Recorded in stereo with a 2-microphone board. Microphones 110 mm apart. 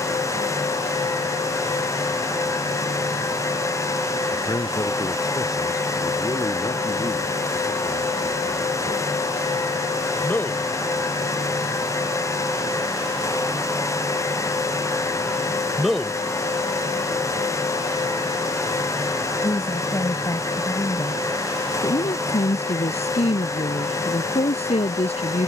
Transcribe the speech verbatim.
Translated expressions would really not be used. No. No. Susan carried back to the window. The New York Times did a scheme of yours for the wholesale distribution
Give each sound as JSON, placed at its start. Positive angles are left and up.
{"t": 4.3, "sound": "a man speaking", "side_deg": 35}
{"t": 10.2, "sound": "a man speaking", "side_deg": 15}
{"t": 15.8, "sound": "a man speaking", "side_deg": 0}
{"t": 19.4, "sound": "a woman speaking", "side_deg": 35}
{"t": 21.8, "sound": "a woman speaking", "side_deg": 70}